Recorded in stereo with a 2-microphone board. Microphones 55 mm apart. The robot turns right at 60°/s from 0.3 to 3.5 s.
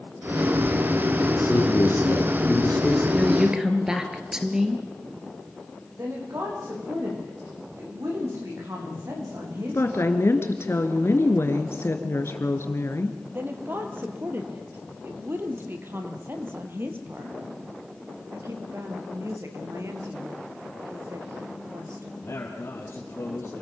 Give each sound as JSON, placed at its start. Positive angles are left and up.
{"t": 1.4, "sound": "a man speaking", "azimuth_deg": 75, "distance_m": 4.0}
{"t": 3.1, "sound": "a woman speaking", "side_deg": 5, "distance_m": 3.0}
{"t": 6.0, "sound": "a woman speaking", "side_deg": -70, "distance_m": 8.5}
{"t": 9.7, "sound": "a woman speaking", "side_deg": 50, "distance_m": 2.5}
{"t": 13.3, "sound": "a woman speaking", "side_deg": -45, "distance_m": 3.0}
{"t": 18.3, "sound": "a woman speaking", "side_deg": -60, "distance_m": 3.5}
{"t": 22.2, "sound": "a man speaking", "side_deg": 45, "distance_m": 3.5}